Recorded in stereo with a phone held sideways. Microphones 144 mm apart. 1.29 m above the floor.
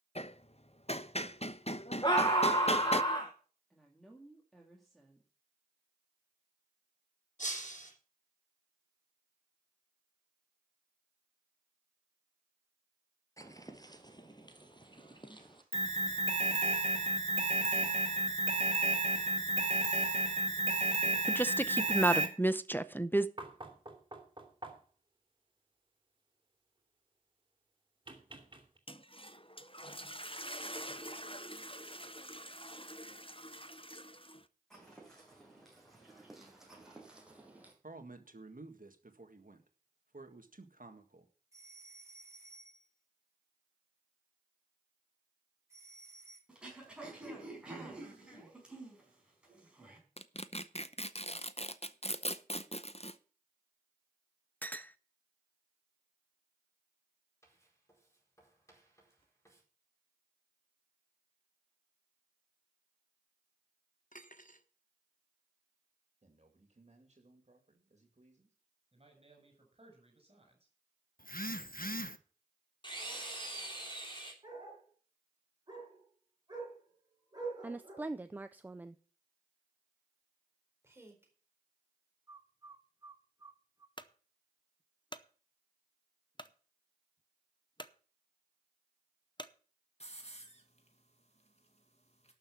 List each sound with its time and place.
0.1 s hammering: 45° left (ahead or behind), 0.5 m
2.0 s a scream: 30° left (ahead or behind), 1.1 m
3.7 s a woman speaking: centre (ahead or behind), 2 m
7.4 s breaking glass: 60° left (ahead or behind), 6.5 m
13.4 s footsteps: 20° left (ahead or behind), 1.3 m; by 15.6 s 35° left (ahead or behind), 2.5 m
15.7 s an alarm: 50° right (ahead or behind), 2.5 m
21.3 s a woman speaking: 15° left (ahead or behind), 0.6 m
23.4 s knocking: 35° right (ahead or behind), 2.5 m
28.9 s a toilet flushing: 40° left (ahead or behind), 0.6 m
34.7 s footsteps: 5° left (ahead or behind), 6.5 m; by 37.7 s 10° right (ahead or behind), 3.5 m
37.8 s a man speaking: 70° right (ahead or behind), 1.7 m
41.5 s a doorbell: 20° right (ahead or behind), 6.5 m
46.5 s throat clearing: 5° right (ahead or behind), 5 m
50.2 s tearing paper: 45° left (ahead or behind), 0.7 m
54.6 s a clink: 10° left (ahead or behind), 0.6 m
57.4 s writing: 20° left (ahead or behind), 4.5 m
59.1 s tearing paper: 40° left (ahead or behind), 3 m
64.1 s cutlery clinking: 65° left (ahead or behind), 1.4 m
66.2 s a man speaking: 50° right (ahead or behind), 2.5 m
68.9 s a man speaking: 40° right (ahead or behind), 7 m
71.2 s a phone buzzing: 85° left, 0.8 m
72.8 s a drill: 35° left (ahead or behind), 3 m
74.4 s a dog barking: 30° right (ahead or behind), 4.5 m
77.6 s a woman speaking: 10° right (ahead or behind), 0.5 m
80.8 s a woman speaking: 15° right (ahead or behind), 4.5 m
82.3 s a bird: 25° right (ahead or behind), 1.0 m
84.0 s a clunk: 35° left (ahead or behind), 0.7 m
90.0 s a hiss: 45° left (ahead or behind), 1.9 m